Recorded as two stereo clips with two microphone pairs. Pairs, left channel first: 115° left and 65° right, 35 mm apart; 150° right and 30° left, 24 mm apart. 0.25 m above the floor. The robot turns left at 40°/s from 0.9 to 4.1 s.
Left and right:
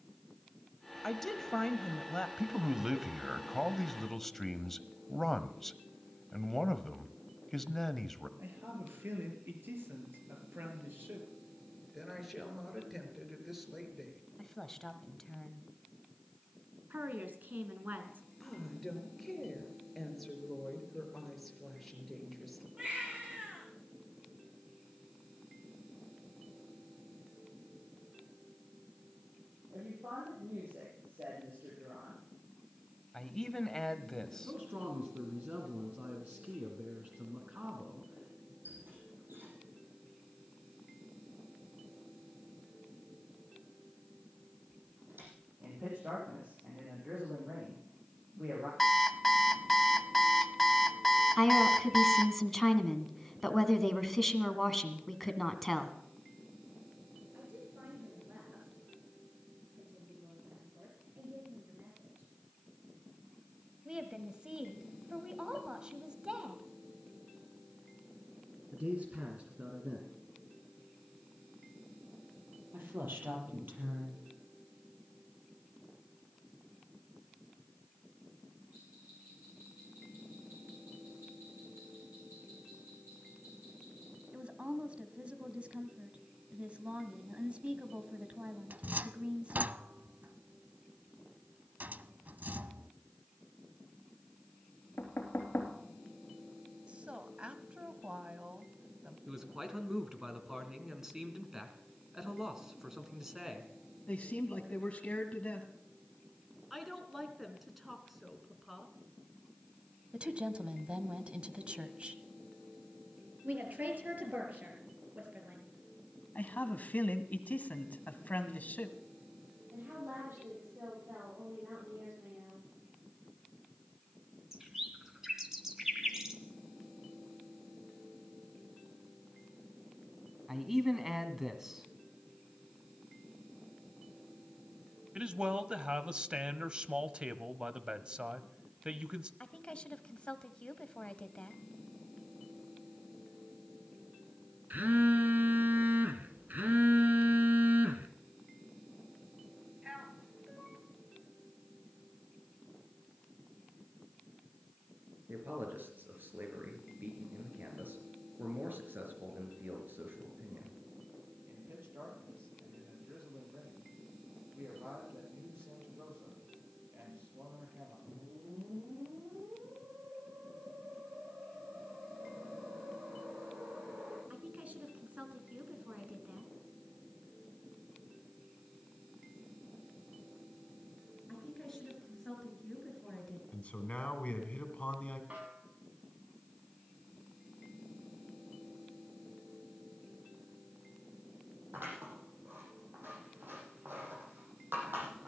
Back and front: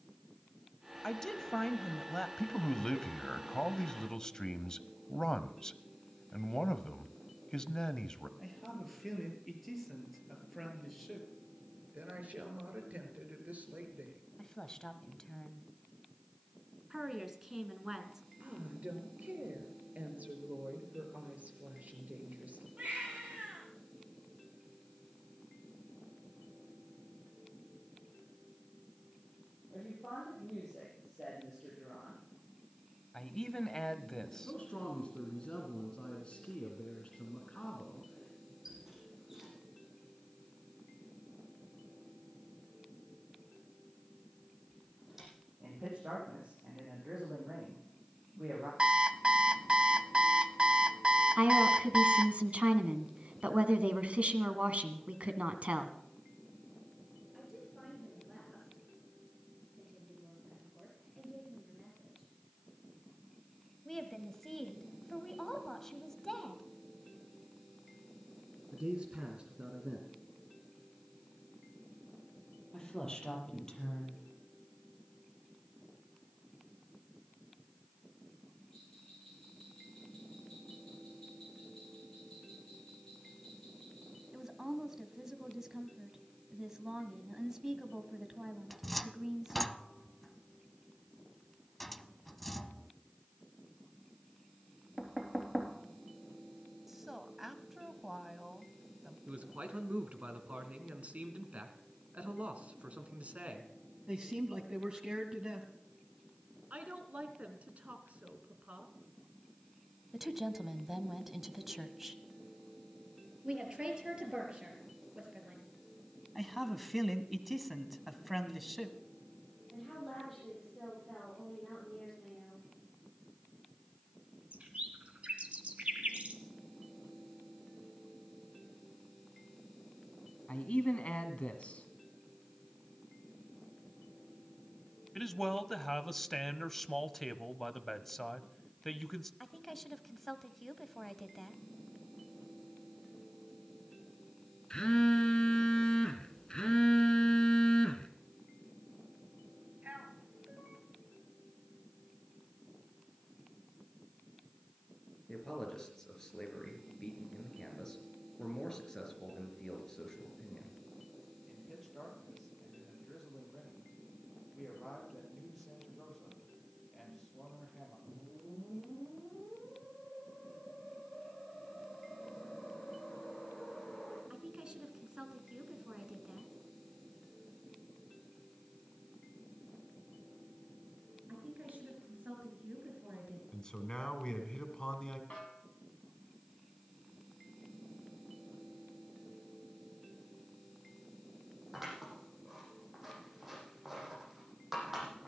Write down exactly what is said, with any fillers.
I did find him at last. People who live here call these little streams runs, and one of them is Nanny's Run. I have a feeling it isn't a friendly ship. Then I shall not attempt it at this late day. I flushed up in turn. Couriers came and went. I don't care, answered Lloyd, her eyes flashing dangerously. Are you fond of music? Said Mister Durand. I even add this. So strong is the resemblance Ioskia bears to Macabo. In pitch darkness and in a drizzling rain, we arrived. Higher up could be seen some Chinamen, but whether they were fishing or washing, we could not tell. I did find him at last, continued Lord Vanport, and gave me your message. We have been deceived, for we all thought she was dead. The days passed without event. I flushed up in turn. Almost a physical discomfort, this longing unspeakable for the twilight, the green sea. So after a while, the... He was quite unmoved by the parting and seemed, in fact, at a loss for something to say. They seemed like they were scared to death. I don't like them to talk so, Papa. The two gentlemen then went into the church. We have traced her to Berkshire, whispered Lynn. I have a feeling it isn't a friendly ship. And how lavishly the spill fell, only mountaineers may know. I even add this. It is well to have a stand or small table by the bedside that you can... I think I should have consulted you before I did that. The apologists of slavery, beaten in the canvas, were more successful in the field of social opinion. In pitch darkness and in a drizzling rain, we arrived at New Santa Rosa and swung our hammock. You before I did that. I think I should have consulted you before I did. And so now we have hit upon the...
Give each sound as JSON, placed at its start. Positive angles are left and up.
{"t": 1.0, "sound": "a woman speaking", "azimuth_deg": -170, "distance_m": 1.0}
{"t": 2.4, "sound": "a man speaking", "azimuth_deg": -105, "distance_m": 1.0}
{"t": 8.4, "sound": "a man speaking", "azimuth_deg": -65, "distance_m": 5.5}
{"t": 11.9, "sound": "a man speaking", "azimuth_deg": 15, "distance_m": 5.0}
{"t": 14.4, "sound": "a woman speaking", "azimuth_deg": 180, "distance_m": 1.5}
{"t": 16.9, "sound": "a woman speaking", "azimuth_deg": -40, "distance_m": 2.5}
{"t": 18.4, "sound": "a woman speaking", "azimuth_deg": 25, "distance_m": 4.0}
{"t": 22.8, "sound": "a baby crying", "azimuth_deg": -5, "distance_m": 6.5}
{"t": 29.7, "sound": "a woman speaking", "azimuth_deg": -70, "distance_m": 6.5}
{"t": 33.1, "sound": "a man speaking", "azimuth_deg": 170, "distance_m": 1.1}
{"t": 34.5, "sound": "a man speaking", "azimuth_deg": -100, "distance_m": 2.5}
{"t": 38.6, "sound": "a squeak", "azimuth_deg": -45, "distance_m": 8.5}
{"t": 45.6, "sound": "a man speaking", "azimuth_deg": -25, "distance_m": 6.5}
{"t": 48.8, "sound": "an alarm clock", "azimuth_deg": 30, "distance_m": 1.0}
{"t": 51.4, "sound": "a woman speaking", "azimuth_deg": 30, "distance_m": 1.9}
{"t": 57.3, "sound": "a woman speaking", "azimuth_deg": -45, "distance_m": 5.5}
{"t": 63.9, "sound": "a woman speaking", "azimuth_deg": -90, "distance_m": 1.3}
{"t": 68.7, "sound": "a man speaking", "azimuth_deg": -15, "distance_m": 2.5}
{"t": 72.7, "sound": "a woman speaking", "azimuth_deg": -85, "distance_m": 6.0}
{"t": 78.7, "sound": "a bell", "azimuth_deg": -80, "distance_m": 5.5}
{"t": 84.3, "sound": "a woman speaking", "azimuth_deg": -30, "distance_m": 1.5}
{"t": 88.7, "sound": "a cupboard door", "azimuth_deg": -65, "distance_m": 0.6}
{"t": 95.0, "sound": "knocking", "azimuth_deg": 120, "distance_m": 3.0}
{"t": 96.9, "sound": "a woman speaking", "azimuth_deg": -45, "distance_m": 1.3}
{"t": 99.3, "sound": "a man speaking", "azimuth_deg": 10, "distance_m": 2.5}
{"t": 104.1, "sound": "a man speaking", "azimuth_deg": 70, "distance_m": 1.8}
{"t": 106.7, "sound": "a woman speaking", "azimuth_deg": 20, "distance_m": 3.0}
{"t": 110.1, "sound": "a woman speaking", "azimuth_deg": -45, "distance_m": 1.4}
{"t": 113.4, "sound": "a woman speaking", "azimuth_deg": -25, "distance_m": 5.0}
{"t": 116.3, "sound": "a man speaking", "azimuth_deg": 115, "distance_m": 1.5}
{"t": 119.7, "sound": "a woman speaking", "azimuth_deg": -60, "distance_m": 8.0}
{"t": 124.5, "sound": "a bird", "azimuth_deg": 10, "distance_m": 3.0}
{"t": 130.5, "sound": "a man speaking", "azimuth_deg": -140, "distance_m": 1.7}
{"t": 135.2, "sound": "a man speaking", "azimuth_deg": -75, "distance_m": 1.0}
{"t": 139.4, "sound": "a woman speaking", "azimuth_deg": 130, "distance_m": 1.0}
{"t": 144.7, "sound": "a phone buzzing", "azimuth_deg": -90, "distance_m": 1.3}
{"t": 149.8, "sound": "a man speaking", "azimuth_deg": 0, "distance_m": 5.5}
{"t": 155.3, "sound": "a man speaking", "azimuth_deg": -85, "distance_m": 4.5}
{"t": 161.4, "sound": "a man speaking", "azimuth_deg": -60, "distance_m": 6.5}
{"t": 168.1, "sound": "a whoosh", "azimuth_deg": -65, "distance_m": 9.5}
{"t": 174.3, "sound": "a woman speaking", "azimuth_deg": -25, "distance_m": 3.0}
{"t": 181.3, "sound": "a woman speaking", "azimuth_deg": 30, "distance_m": 4.5}
{"t": 183.5, "sound": "a man speaking", "azimuth_deg": 160, "distance_m": 2.5}
{"t": 185.3, "sound": "a snare drum", "azimuth_deg": -115, "distance_m": 8.5}
{"t": 191.7, "sound": "scissors", "azimuth_deg": -50, "distance_m": 7.5}